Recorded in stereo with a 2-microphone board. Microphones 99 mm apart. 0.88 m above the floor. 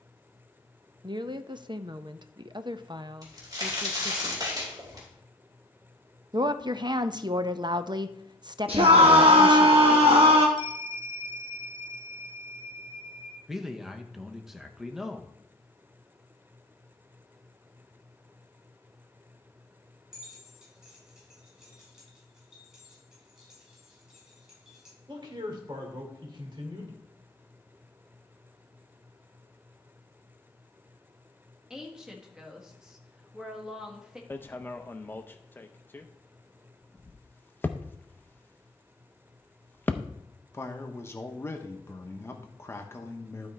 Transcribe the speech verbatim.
Nearly at the same moment, the other file, which was Sissy. "Throw up your hands," he ordered loudly, stepping out of the Really, I don't exactly know. "Look here, Spargo," he continued. Ancient ghosts were a long thick hammer on mulch, take two. Fire was already burning up, crackling, mer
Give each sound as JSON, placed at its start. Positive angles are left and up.
{"t": 1.0, "sound": "a woman speaking", "side_deg": -50, "distance_m": 0.5}
{"t": 3.2, "sound": "a crack", "side_deg": -40, "distance_m": 3.5}
{"t": 6.3, "sound": "a woman speaking", "side_deg": -45, "distance_m": 0.5}
{"t": 8.7, "sound": "a scream", "side_deg": -65, "distance_m": 1.0}
{"t": 10.6, "sound": "a bell", "side_deg": 50, "distance_m": 1.2}
{"t": 13.5, "sound": "a man speaking", "side_deg": -5, "distance_m": 0.8}
{"t": 20.1, "sound": "keys jangling", "side_deg": -5, "distance_m": 5.5}
{"t": 25.1, "sound": "a man speaking", "side_deg": -50, "distance_m": 2.5}
{"t": 31.7, "sound": "a woman speaking", "side_deg": -5, "distance_m": 1.5}
{"t": 34.3, "sound": "hammering", "side_deg": 20, "distance_m": 0.6}
{"t": 40.5, "sound": "a man speaking", "side_deg": 25, "distance_m": 0.9}